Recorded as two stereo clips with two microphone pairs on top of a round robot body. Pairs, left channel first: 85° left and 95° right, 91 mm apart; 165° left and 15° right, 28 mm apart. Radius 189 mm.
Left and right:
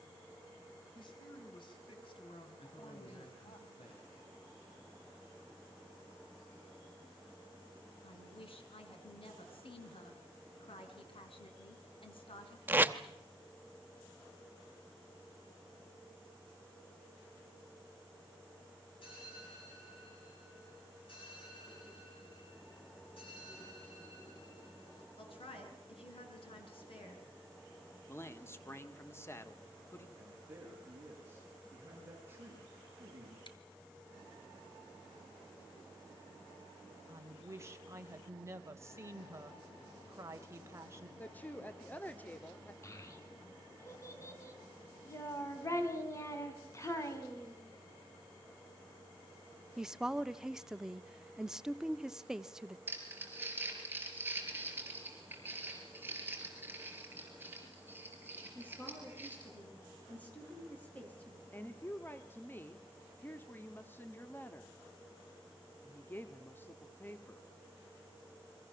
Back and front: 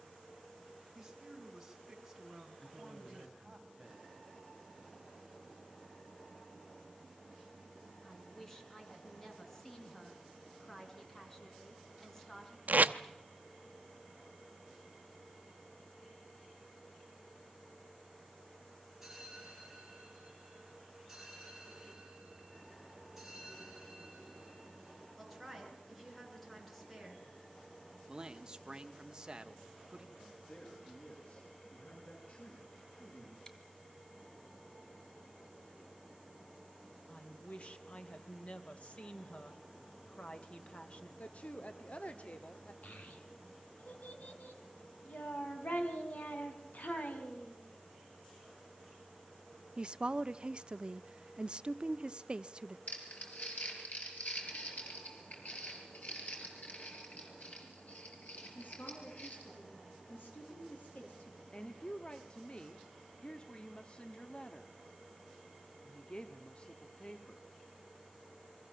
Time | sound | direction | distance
0.9 | a woman speaking | 60° left | 6 m
2.6 | a man speaking | 85° left | 7 m
8.0 | a woman speaking | 90° left | 4.5 m
12.7 | tape being pulled | 20° right | 1.0 m
19.0 | a bell | 70° left | 8.5 m
25.2 | a woman speaking | 80° left | 7 m
28.1 | a man speaking | 45° left | 2 m
30.2 | a man speaking | 160° right | 8.5 m
33.5 | chewing | 100° left | 2 m
37.1 | a woman speaking | 155° right | 2.5 m
41.2 | a woman speaking | 145° left | 1.8 m
42.8 | a child speaking | 140° left | 3.5 m
49.8 | a woman speaking | straight ahead | 1.0 m
52.9 | crumpling | 165° right | 5.5 m
58.5 | a woman speaking | 160° left | 7.5 m
61.5 | a woman speaking | 130° left | 1.8 m